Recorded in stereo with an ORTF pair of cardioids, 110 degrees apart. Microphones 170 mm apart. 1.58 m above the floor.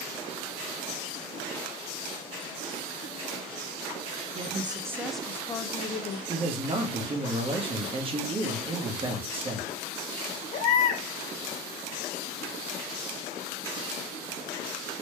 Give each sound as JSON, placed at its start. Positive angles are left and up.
{"t": 4.3, "sound": "a woman speaking", "azimuth_deg": -40, "distance_m": 0.6}
{"t": 6.3, "sound": "a man speaking", "azimuth_deg": -35, "distance_m": 1.3}
{"t": 10.5, "sound": "a baby crying", "azimuth_deg": 55, "distance_m": 1.5}